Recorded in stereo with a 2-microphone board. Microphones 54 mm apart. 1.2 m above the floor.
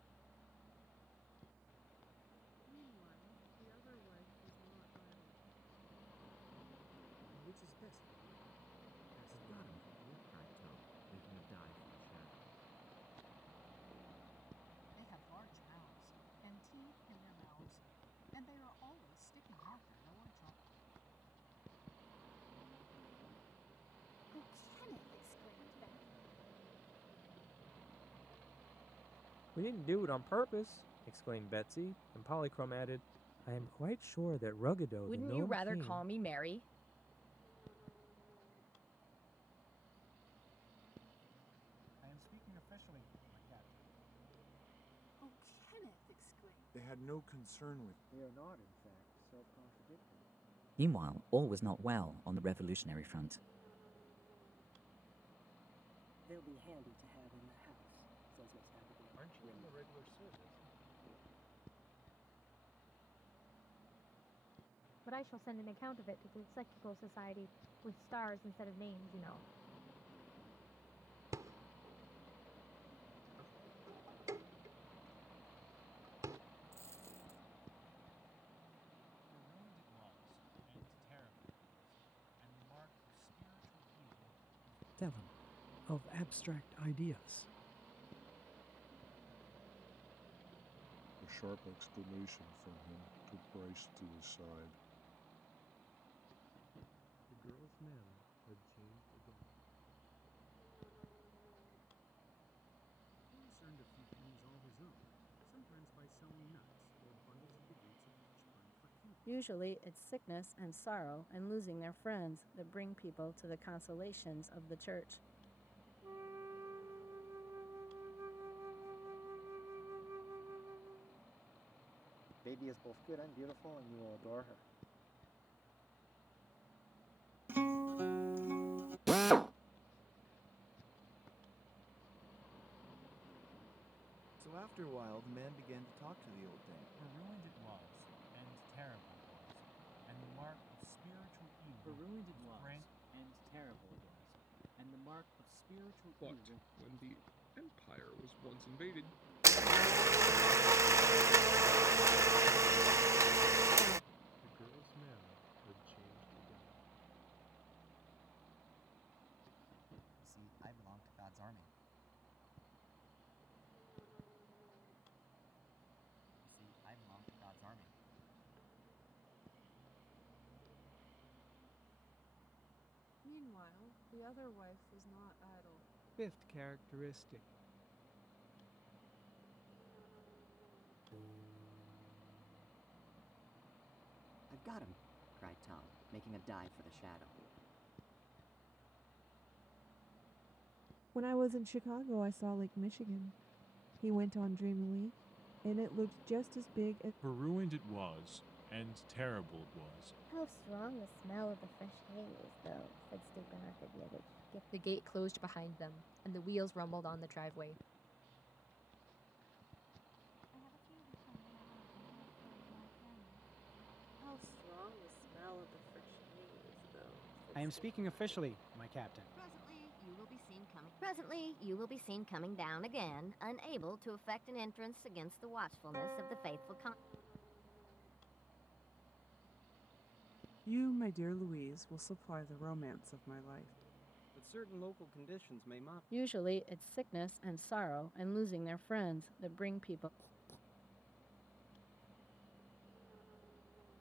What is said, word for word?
Meanwhile, the other wife was not idle. Which is best? That's got him, cried Toad, making a dive for the shadow. They have large mouths, and teeth in their mouths, and they are always sticking out their lower jaw. Oh, Kenneth! Exclaimed Beth. We didn't do it on purpose, exclaimed Betsy, and Polychrome added, I am quite sure that Ruggedo, Wouldn't the you rather king... call me Mary? I am speaking officially, my captain. Oh, Kenneth! Exclaimed. They had no concern with... They are not, in fact, self-contradictory. Meanwhile, all was not well on the revolutionary front. They'll be handy to have in the house, says Miss Abigail. Aren't you in the regular service? But I shall send an account of it to the Psychical Society with stars instead of names, you know. Devon, of abstract ideas. A sharp exclamation from him took Bryce to his side. The girl's manner had changed again. He earned a few pennies all his own, sometimes by selling nuts or bundles of the roots of peach pine for Cupid. Usually it's sickness and sorrow and losing their friends that bring people to the consolations of the church. Baby is both good and beautiful, and you will adore her. So after a while, the man began to talk to the old dame. For ruined it was, and terrible it was, and the mark of spiritual evil. For ruined it was, rank. and terrible it was, and the mark of spiritual but evil. But when the Empire was once invaded... The girl's manner had changed again. You see, I belong to God's army. You see, I belong to God's army. Meanwhile, the other wife was not idle. Fifth characteristic. I've got him, cried Tom, making a dive for the shadow. When I was in Chicago, I saw Lake Michigan. He went on dreamily, and it looked just as big as... For ruined it was, and terrible it was. How strong the smell of the fresh hay is, though, said Stepan Arkadyevich. The gate closed behind them, and the wheels rumbled on the driveway. How strong the smell of the fresh hay is, though. I am speaking officially, my captain. Presently, you will be seen coming. Presently, you will be seen coming down again, unable to effect an entrance against the watchfulness of the faithful con... You, my dear Louise, will supply the romance of my life. But certain local conditions may not. Usually, it's sickness and sorrow and losing their friends that bring people...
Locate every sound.
2.7 s a woman speaking: 35° left (ahead or behind); by 5.5 s 30° left (ahead or behind)
7.3 s a man speaking: 65° left (ahead or behind)
9.3 s a man speaking: 35° left (ahead or behind)
15.0 s a woman speaking: 80° left
19.5 s a bird: 60° left (ahead or behind)
24.3 s a woman speaking: 70° left (ahead or behind)
29.6 s a man speaking: 55° left (ahead or behind)
35.1 s a woman speaking: 30° left (ahead or behind)
42.0 s a man speaking: 70° right (ahead or behind)
45.2 s a woman speaking: 65° left (ahead or behind)
46.7 s a man speaking: 55° left (ahead or behind)
48.1 s a man speaking: 55° left (ahead or behind)
50.8 s a man speaking: 45° right (ahead or behind)
56.2 s a man speaking: 35° right (ahead or behind)
59.2 s a man speaking: 20° left (ahead or behind)
65.1 s a woman speaking: 70° left (ahead or behind)
71.3 s a rattle: 80° right
76.7 s a dropped coin: 55° left (ahead or behind)
79.3 s a man speaking: 10° right (ahead or behind)
85.0 s a man speaking: 25° left (ahead or behind)
91.2 s a man speaking: 75° right (ahead or behind)
97.3 s a man speaking: 55° left (ahead or behind)
103.3 s a man speaking: 60° left (ahead or behind)
109.3 s a woman speaking: 45° left (ahead or behind)
116.0 s a flute: 55° right (ahead or behind)
122.4 s a man speaking: 75° left (ahead or behind)
127.5 s a guitar: 40° right (ahead or behind)
129.1 s a drill: centre (ahead or behind)
134.4 s a man speaking: 40° right (ahead or behind)
137.0 s a man speaking: 50° right (ahead or behind)
141.8 s a man speaking: 85° right
146.2 s a man speaking: 25° left (ahead or behind)
149.4 s a blender: 60° right (ahead or behind)
154.4 s a man speaking: 25° right (ahead or behind)
160.2 s a man speaking: 80° right
166.4 s a man speaking: 30° right (ahead or behind)
173.2 s a woman speaking: 70° left (ahead or behind)
176.2 s a man speaking: 10° right (ahead or behind)
181.1 s a piano: 85° right
184.5 s a man speaking: 5° left (ahead or behind)
191.2 s a woman speaking: 50° right (ahead or behind)
197.2 s a man speaking: 5° right (ahead or behind)
200.3 s a woman speaking: 45° left (ahead or behind)
204.7 s a woman speaking: 65° left (ahead or behind)
210.5 s a woman speaking: 35° left (ahead or behind)
214.2 s a woman speaking: 45° right (ahead or behind)
217.6 s a man speaking: 10° right (ahead or behind)
219.4 s a woman speaking: 15° left (ahead or behind)
221.0 s a woman speaking: 20° left (ahead or behind)
225.9 s a guitar: 65° right (ahead or behind)
230.7 s a woman speaking: 55° left (ahead or behind)
234.3 s a man speaking: 35° left (ahead or behind)
236.1 s a woman speaking: 20° left (ahead or behind)
240.2 s writing: 45° left (ahead or behind)